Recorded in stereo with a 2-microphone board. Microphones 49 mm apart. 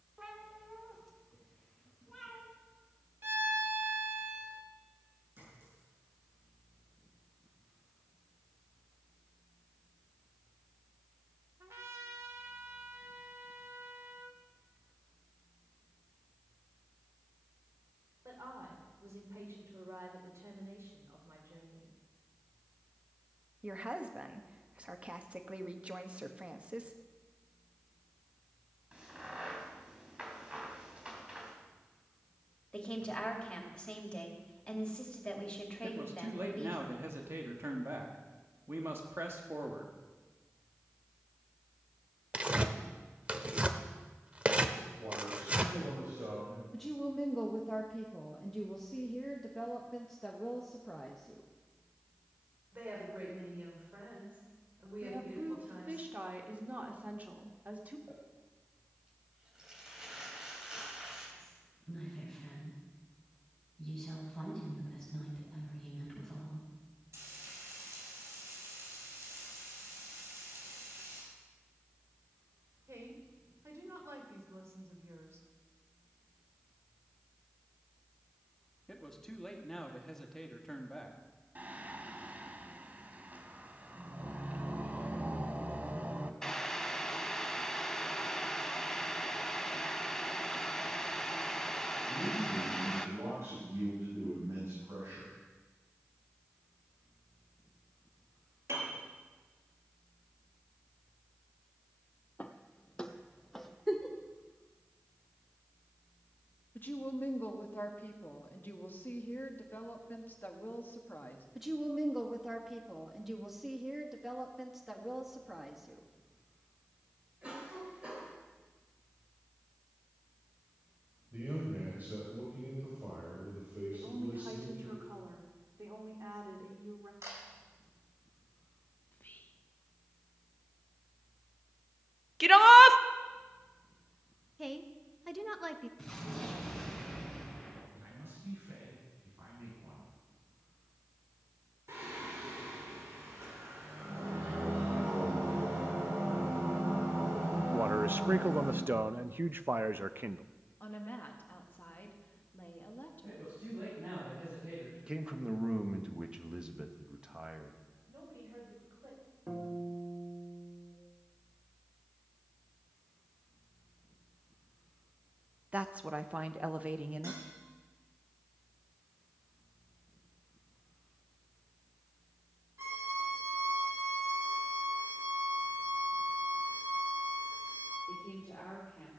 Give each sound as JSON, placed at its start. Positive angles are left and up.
{"t": 0.2, "sound": "a cat meowing", "side_deg": -20, "distance_m": 1.6}
{"t": 3.2, "sound": "a violin", "side_deg": -50, "distance_m": 1.3}
{"t": 5.4, "sound": "a clink", "side_deg": -50, "distance_m": 8.5}
{"t": 11.6, "sound": "a trumpet", "side_deg": -70, "distance_m": 1.3}
{"t": 18.2, "sound": "a woman speaking", "side_deg": -80, "distance_m": 3.5}
{"t": 23.6, "sound": "a woman speaking", "side_deg": -25, "distance_m": 1.2}
{"t": 28.9, "sound": "a crack", "side_deg": -25, "distance_m": 3.0}
{"t": 32.7, "sound": "a woman speaking", "side_deg": 25, "distance_m": 2.5}
{"t": 35.8, "sound": "a man speaking", "side_deg": -55, "distance_m": 1.5}
{"t": 42.3, "sound": "tearing paper", "side_deg": -30, "distance_m": 0.9}
{"t": 45.0, "sound": "a man speaking", "side_deg": -80, "distance_m": 3.5}
{"t": 46.7, "sound": "a woman speaking", "side_deg": 5, "distance_m": 1.2}
{"t": 52.7, "sound": "a woman speaking", "side_deg": -40, "distance_m": 3.5}
{"t": 55.0, "sound": "a woman speaking", "side_deg": -35, "distance_m": 1.9}
{"t": 58.1, "sound": "crumpling", "side_deg": -15, "distance_m": 4.5}
{"t": 61.4, "sound": "a woman speaking", "side_deg": 10, "distance_m": 6.0}
{"t": 67.1, "sound": "frying", "side_deg": -80, "distance_m": 5.5}
{"t": 72.9, "sound": "a woman speaking", "side_deg": -85, "distance_m": 3.0}
{"t": 78.9, "sound": "a man speaking", "side_deg": 10, "distance_m": 1.8}
{"t": 81.5, "sound": "singing", "side_deg": -40, "distance_m": 1.0}
{"t": 86.4, "sound": "boiling", "side_deg": 10, "distance_m": 0.9}
{"t": 92.1, "sound": "a man speaking", "side_deg": -75, "distance_m": 6.5}
{"t": 98.7, "sound": "a piano", "side_deg": -85, "distance_m": 5.0}
{"t": 102.4, "sound": "footsteps", "side_deg": 35, "distance_m": 1.1}
{"t": 103.9, "sound": "a giggle", "side_deg": 0, "distance_m": 1.6}
{"t": 106.8, "sound": "a woman speaking", "side_deg": 45, "distance_m": 1.6}
{"t": 111.5, "sound": "a woman speaking", "side_deg": -5, "distance_m": 1.8}
{"t": 117.4, "sound": "a cough", "side_deg": -25, "distance_m": 5.0}
{"t": 121.3, "sound": "a man speaking", "side_deg": -40, "distance_m": 4.0}
{"t": 123.9, "sound": "a woman speaking", "side_deg": -80, "distance_m": 2.5}
{"t": 127.2, "sound": "a camera shutter", "side_deg": -85, "distance_m": 4.5}
{"t": 129.1, "sound": "whispering", "side_deg": 40, "distance_m": 0.7}
{"t": 132.4, "sound": "a shout", "side_deg": 0, "distance_m": 0.6}
{"t": 134.6, "sound": "a woman speaking", "side_deg": 0, "distance_m": 0.8}
{"t": 136.0, "sound": "an explosion", "side_deg": 10, "distance_m": 4.0}
{"t": 137.9, "sound": "a man speaking", "side_deg": -55, "distance_m": 8.0}
{"t": 141.9, "sound": "singing", "side_deg": -75, "distance_m": 3.5}
{"t": 147.7, "sound": "a man speaking", "side_deg": -45, "distance_m": 0.5}
{"t": 150.8, "sound": "a woman speaking", "side_deg": 40, "distance_m": 1.6}
{"t": 153.2, "sound": "a man speaking", "side_deg": -75, "distance_m": 7.0}
{"t": 155.1, "sound": "a man speaking", "side_deg": -20, "distance_m": 1.3}
{"t": 158.1, "sound": "a woman speaking", "side_deg": -80, "distance_m": 5.0}
{"t": 159.5, "sound": "a guitar", "side_deg": -20, "distance_m": 3.0}
{"t": 165.7, "sound": "a woman speaking", "side_deg": -30, "distance_m": 0.7}
{"t": 167.2, "sound": "dishes clattering", "side_deg": -80, "distance_m": 7.5}
{"t": 172.8, "sound": "a violin", "side_deg": -70, "distance_m": 4.0}
{"t": 178.1, "sound": "a woman speaking", "side_deg": 40, "distance_m": 3.5}